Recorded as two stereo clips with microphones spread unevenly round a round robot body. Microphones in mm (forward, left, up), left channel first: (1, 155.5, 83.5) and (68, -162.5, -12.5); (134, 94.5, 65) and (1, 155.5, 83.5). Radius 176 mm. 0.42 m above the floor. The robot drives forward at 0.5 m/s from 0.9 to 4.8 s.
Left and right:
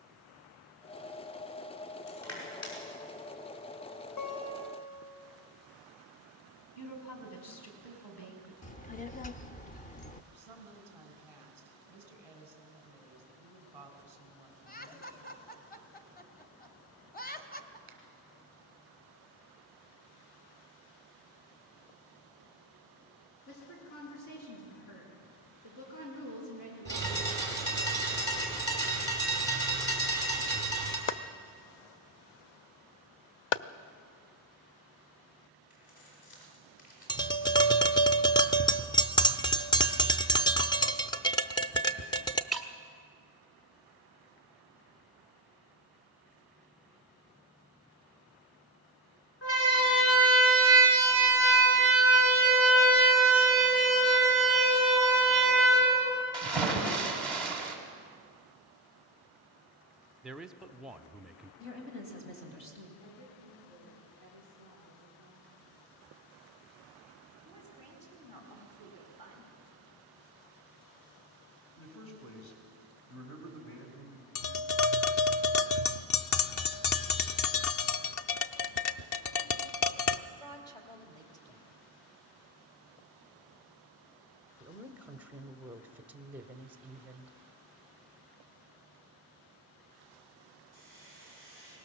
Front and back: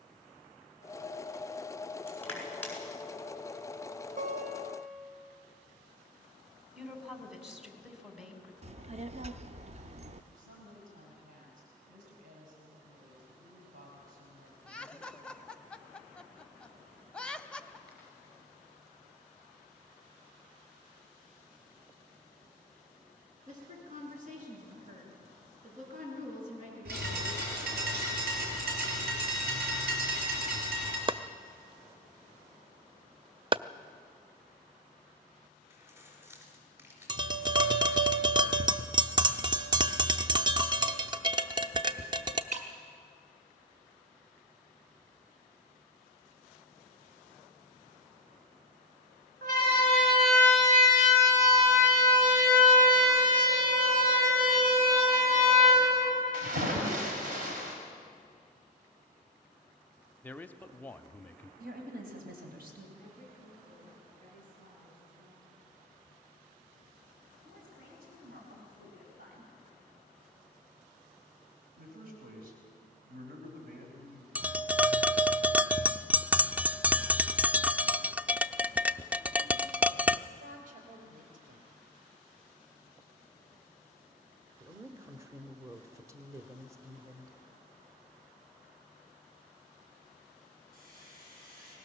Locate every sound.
2.1 s crushing: 50° left, 6.5 m; by 2.8 s 55° left, 6 m
4.2 s a guitar: 140° left, 2.5 m; by 5.1 s 145° left, 2.5 m
6.8 s a woman speaking: 70° left, 3.5 m
8.6 s a child speaking: straight behind, 0.6 m
10.3 s a woman speaking: 160° right, 3 m
14.7 s laughter: 35° left, 1.2 m
17.9 s a finger snap: 130° right, 3 m
23.5 s a woman speaking: 130° left, 6.5 m
26.9 s a bird: straight behind, 3 m
31.1 s chopping: 95° left, 0.6 m
35.7 s keys jangling: 80° left, 5.5 m
37.1 s tapping: 165° right, 0.6 m
42.5 s breaking glass: 160° right, 0.9 m
49.4 s a siren: 160° left, 6 m; by 56.2 s 135° left, 8 m
56.3 s a splash: 165° right, 2.5 m
60.2 s a man speaking: 50° right, 0.8 m
61.6 s a woman speaking: 160° left, 3.5 m
63.0 s a woman speaking: 130° left, 10 m
67.5 s a woman speaking: 175° left, 4.5 m
71.8 s a man speaking: 160° left, 3.5 m
74.3 s tapping: 70° left, 0.7 m
80.3 s a woman speaking: 175° right, 2 m
84.6 s a woman speaking: 135° right, 1.0 m
90.7 s a squeak: 140° left, 6 m